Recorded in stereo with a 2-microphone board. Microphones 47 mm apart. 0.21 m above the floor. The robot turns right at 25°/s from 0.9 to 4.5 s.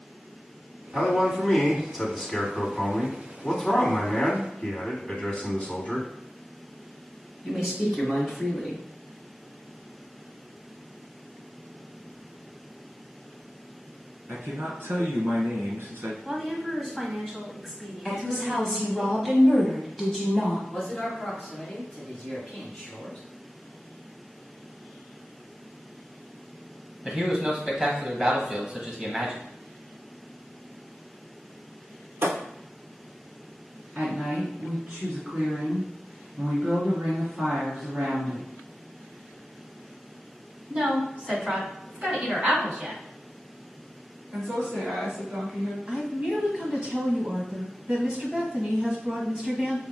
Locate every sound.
0.9 s a man speaking: 35° right, 1.3 m; by 6.1 s 55° left, 1.3 m
7.4 s a man speaking: centre (ahead or behind), 1.9 m
14.3 s a man speaking: 50° right (ahead or behind), 1.7 m
16.2 s a woman speaking: 5° right (ahead or behind), 1.1 m
18.1 s a woman speaking: 5° right (ahead or behind), 1.0 m
20.7 s a man speaking: 5° left (ahead or behind), 1.7 m
27.1 s a man speaking: 15° right (ahead or behind), 1.0 m
32.2 s a thud: 45° right (ahead or behind), 0.9 m
34.0 s a woman speaking: 15° right (ahead or behind), 2.5 m
40.7 s a woman speaking: 20° right (ahead or behind), 1.5 m
44.3 s a woman speaking: 30° right (ahead or behind), 2 m
45.9 s a woman speaking: 25° right (ahead or behind), 1.3 m